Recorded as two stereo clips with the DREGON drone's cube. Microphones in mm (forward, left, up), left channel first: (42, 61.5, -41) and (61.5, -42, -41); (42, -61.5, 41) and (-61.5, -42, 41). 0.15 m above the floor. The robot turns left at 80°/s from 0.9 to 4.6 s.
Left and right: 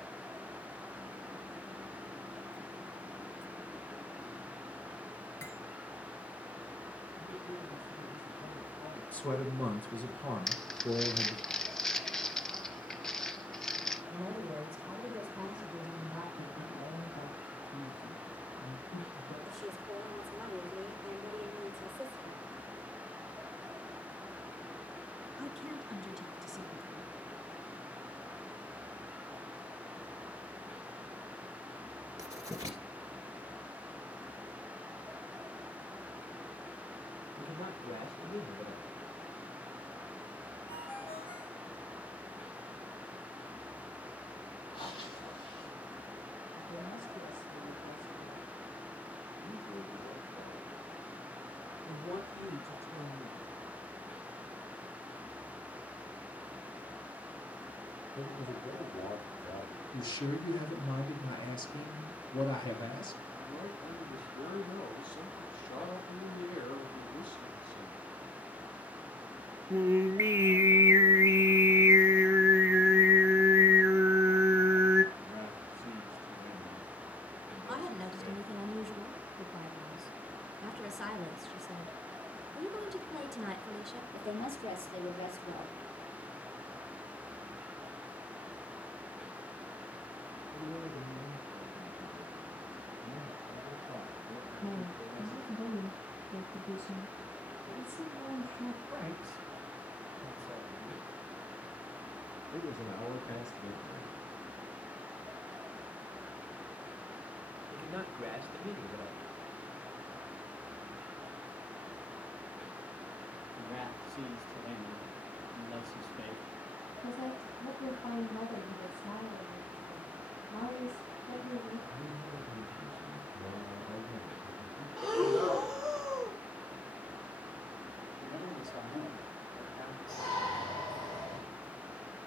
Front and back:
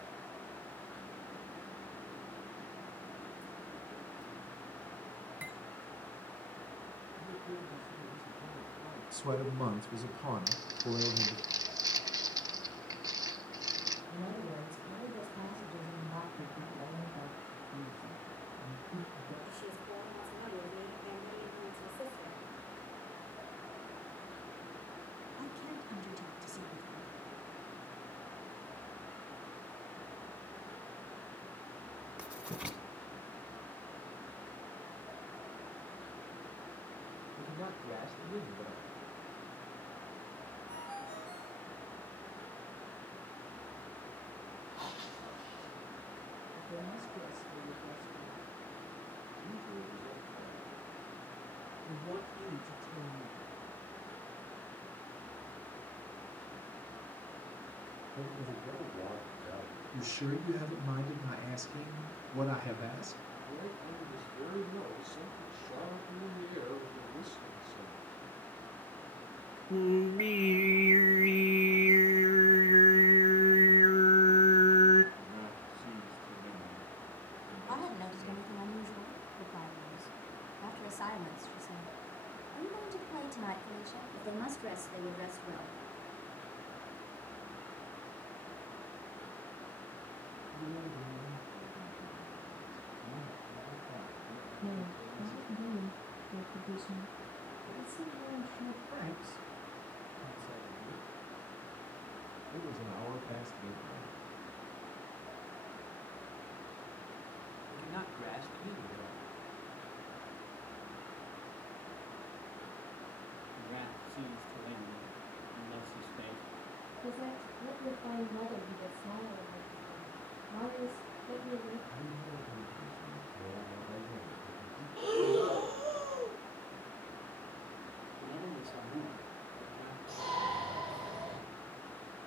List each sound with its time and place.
5.4 s cutlery clinking: 115° left, 0.6 m
7.2 s a man speaking: 110° left, 7 m
9.1 s a man speaking: 170° left, 1.6 m
10.5 s crumpling: straight behind, 0.6 m
14.1 s a woman speaking: 155° right, 3 m
16.4 s a man speaking: 125° left, 6.5 m
19.4 s a woman speaking: 165° right, 4 m
25.4 s a woman speaking: 165° right, 1.9 m
32.2 s writing: 115° right, 1.4 m
37.4 s a man speaking: 115° left, 6.5 m
40.7 s a ringtone: 130° left, 5 m
44.7 s breathing: 135° left, 6.5 m
46.5 s a woman speaking: 135° left, 5 m
49.4 s a man speaking: 145° left, 4 m
51.9 s a woman speaking: 95° left, 5 m
58.1 s a man speaking: 115° left, 2.5 m
59.9 s a man speaking: 120° left, 2 m
63.4 s a man speaking: 135° left, 3 m
69.7 s singing: 15° right, 0.7 m
75.1 s a man speaking: 155° left, 2.5 m
77.7 s a woman speaking: 5° left, 1.2 m
84.1 s a woman speaking: 105° left, 2.5 m
90.5 s a man speaking: 150° left, 2 m
94.6 s a woman speaking: 160° left, 2 m
98.9 s a man speaking: 155° right, 3 m
102.5 s a man speaking: 140° left, 1.4 m
107.7 s a man speaking: 35° right, 1.4 m
113.6 s a man speaking: 175° right, 3.5 m
117.0 s a woman speaking: 140° left, 5.5 m
121.9 s a man speaking: 95° left, 4 m
125.0 s breathing: 165° right, 1.4 m
128.2 s a man speaking: 155° left, 4.5 m
130.1 s a shout: 145° left, 5 m